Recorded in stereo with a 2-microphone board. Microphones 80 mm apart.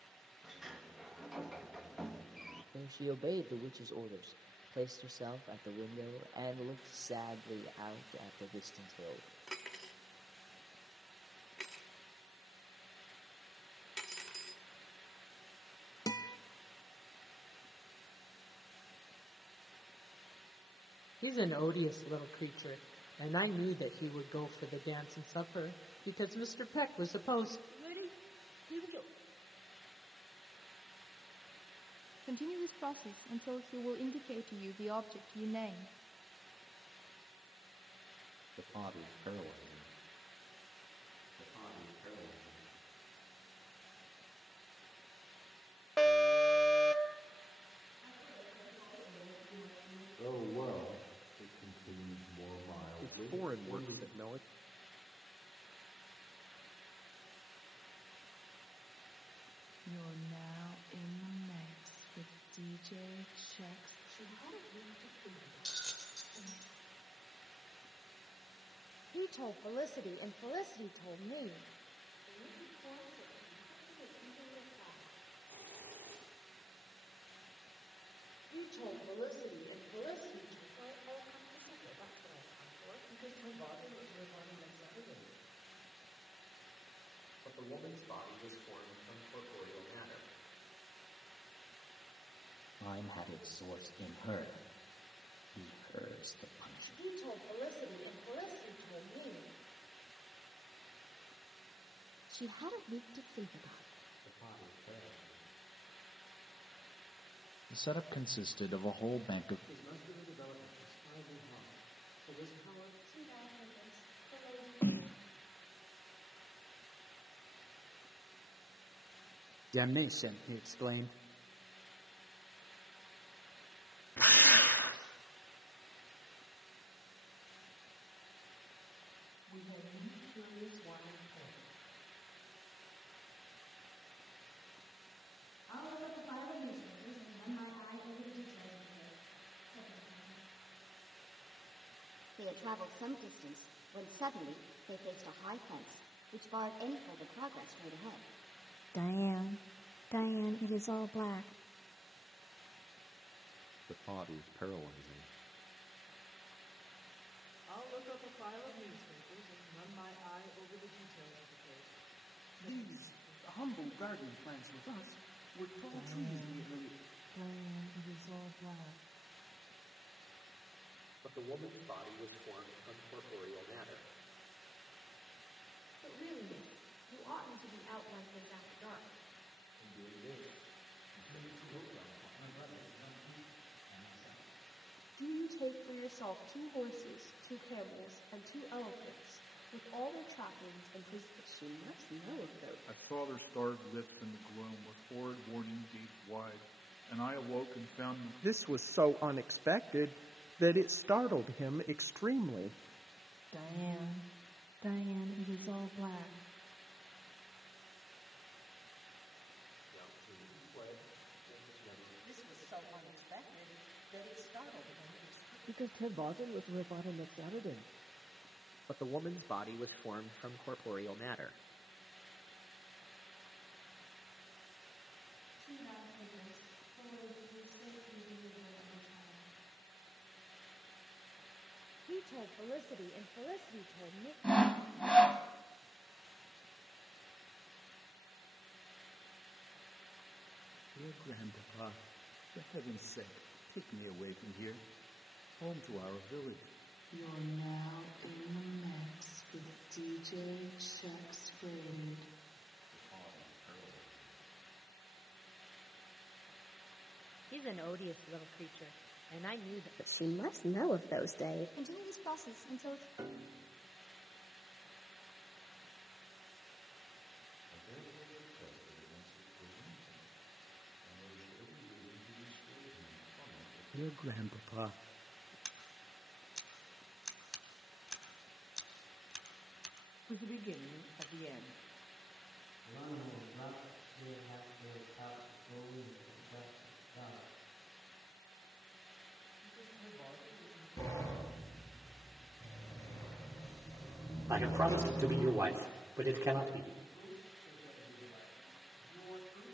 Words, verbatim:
And she obeyed the witch's orders, placed herself at the window, and looked sadly out at the distant hill. He's an odious little creature, and I knew that he would go for the dance and supper, because Mister Peck was supposed... Ready? Here we go. Continue this process until she will indicate to you the object you name. The pot is paralyzing. The pot is paralyzing. Oh, well, it continues more mildly. It's foreign words that know it. You're now in the mix with D J Chex. He told Felicity, and Felicity told me. You told Felicity, and Felicity told her all kinds of supper. That's what I come for, because her body was reborn next Saturday. But the woman's body was formed from corporeal matter. I'm having its source in her. Be hers to punish it. He told Felicity, and Felicity told me. She had a week to think about it. The pot is paralyzed. The setup consisted of a whole bank of... His muscular development was finely hard. It was power... See that, Princess? The lady... Damnation, he exclaimed. We had one curious wild point. I'll look up the file of newspapers and run my eye over the details with her. They had traveled some distance when suddenly they faced a high fence, which barred any further progress straight ahead. Diane, Diane, it is all black. The pot is paralyzing. I'll look up a file of newspapers and run my eye over the details of the case. These humble garden plants with us were tall Diane, trees in the early... Diane, it is all black. But the woman's body was formed from corporeal matter. But really, Nick, you oughtn't to be out like this after dark. And doing this. My brother is on feet and myself. Do you take for yourself two horses, two camels, and two elephants, with all their trappings and position? Let's know of those. I saw their stars lit in the gloom, with horrid warning gates wide, and I awoke and found them. This was so unexpected that it startled him extremely. Diane, Diane, it is all black. This was so unexpected that it startled him extremely. Because Ted Bogdan was her bottom next Saturday. But the woman's body was formed from corporeal matter. See now, Nicholas, for you safely deliver our child. He told Felicity, and Felicity told me. Dear Grandpapa, for heaven's sake, take me away from here, home to our village. You're now in the mix with D J Chex Faded. The pot is paralyzing. He's an odious little creature, and I knew that. But she must know of those days. Continue this process until it's... Dear Grandpapa, was the beginning of the end. One who loves to see a natural touch go in just dark. I have promised to be your wife, but it cannot be.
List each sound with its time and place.
0.4 s a sliding door: 5° right (ahead or behind), 1.7 m
2.7 s a man speaking: 55° right (ahead or behind), 0.8 m
9.5 s cutlery clinking: 5° left (ahead or behind), 1.4 m
16.1 s a guitar: 55° left (ahead or behind), 0.8 m
21.2 s a woman speaking: 60° left (ahead or behind), 1.2 m
27.7 s a child speaking: 25° right (ahead or behind), 1.9 m
32.3 s a woman speaking: 15° right (ahead or behind), 0.5 m
38.6 s a man speaking: 85° right, 1.6 m
41.4 s a man speaking: 15° left (ahead or behind), 9 m
46.0 s an alarm: 5° left (ahead or behind), 1.0 m
48.0 s a woman speaking: 35° right (ahead or behind), 9 m
50.2 s a man speaking: 55° left (ahead or behind), 3 m
53.0 s a man speaking: 25° right (ahead or behind), 0.7 m
59.9 s a woman speaking: 10° left (ahead or behind), 1.4 m
64.1 s a woman speaking: 60° left (ahead or behind), 3.5 m
65.7 s a bell: centre (ahead or behind), 4 m
69.1 s a woman speaking: 55° left (ahead or behind), 1.1 m
72.3 s a woman speaking: 40° left (ahead or behind), 4.5 m
75.5 s a hiss: 25° left (ahead or behind), 6 m
78.5 s a woman speaking: 70° left (ahead or behind), 5 m
80.8 s a woman speaking: 30° right (ahead or behind), 3.5 m
83.1 s a man speaking: 15° right (ahead or behind), 6 m
87.5 s a man speaking: 40° left (ahead or behind), 6 m
92.8 s a man speaking: 65° left (ahead or behind), 2 m
97.0 s a woman speaking: 85° left, 4.5 m
102.3 s a woman speaking: 60° right (ahead or behind), 1.0 m
104.2 s a man speaking: 90° left, 3.5 m
107.7 s a man speaking: 85° left, 0.9 m
109.7 s a man speaking: 55° left (ahead or behind), 4.5 m
113.1 s a woman speaking: 60° left (ahead or behind), 5.5 m
114.8 s a snare drum: 30° left (ahead or behind), 0.6 m
119.7 s a man speaking: 50° right (ahead or behind), 0.8 m
124.2 s a drill: 25° left (ahead or behind), 2 m
129.5 s a woman speaking: 65° left (ahead or behind), 5.5 m
135.7 s a woman speaking: 40° left (ahead or behind), 10 m
142.4 s a woman speaking: 65° right (ahead or behind), 2.5 m
148.9 s a woman speaking: 35° left (ahead or behind), 0.7 m
153.9 s a man speaking: 5° right (ahead or behind), 0.5 m
157.7 s a woman speaking: centre (ahead or behind), 3 m
162.6 s a man speaking: 45° left (ahead or behind), 2 m
165.9 s a woman speaking: 35° right (ahead or behind), 1.3 m
171.2 s a man speaking: 40° right (ahead or behind), 3 m
176.0 s a woman speaking: 20° left (ahead or behind), 4.5 m
179.8 s a man speaking: 20° left (ahead or behind), 4.5 m
181.3 s a man speaking: 80° left, 6 m
185.2 s a woman speaking: 55° left (ahead or behind), 2.5 m
191.4 s a woman speaking: 50° right (ahead or behind), 2 m
192.9 s a man speaking: 25° left (ahead or behind), 1.3 m
198.4 s a woman speaking: 35° right (ahead or behind), 0.7 m
203.5 s a woman speaking: 25° right (ahead or behind), 2.0 m
209.9 s a man speaking: 85° left, 5 m
212.2 s a woman speaking: 40° right (ahead or behind), 3.5 m
215.7 s a man speaking: 75° right (ahead or behind), 0.5 m
218.9 s a man speaking: 20° left (ahead or behind), 0.7 m
225.6 s a woman speaking: 30° left (ahead or behind), 9 m
232.1 s a woman speaking: 10° left (ahead or behind), 0.8 m
234.4 s sawing: 10° left (ahead or behind), 1.2 m
240.9 s a man speaking: 35° left (ahead or behind), 1.3 m
247.1 s a woman speaking: 65° left (ahead or behind), 3.5 m
252.9 s a man speaking: 25° right (ahead or behind), 7 m
257.5 s a woman speaking: 20° left (ahead or behind), 0.8 m
260.0 s a woman speaking: 35° left (ahead or behind), 0.9 m
261.8 s a woman speaking: 50° left (ahead or behind), 1.5 m
263.2 s a piano: 50° right (ahead or behind), 2 m
267.7 s a man speaking: 10° left (ahead or behind), 6.5 m
273.9 s a man speaking: 35° right (ahead or behind), 0.6 m
275.6 s scissors: centre (ahead or behind), 3 m
280.3 s a woman speaking: 25° left (ahead or behind), 1.4 m
282.9 s a man speaking: 85° left, 8 m
289.6 s a man speaking: centre (ahead or behind), 7 m
291.0 s a sliding door: 40° left (ahead or behind), 5.5 m
294.5 s a man speaking: 35° right (ahead or behind), 4.5 m
296.9 s a man speaking: 80° left, 9.5 m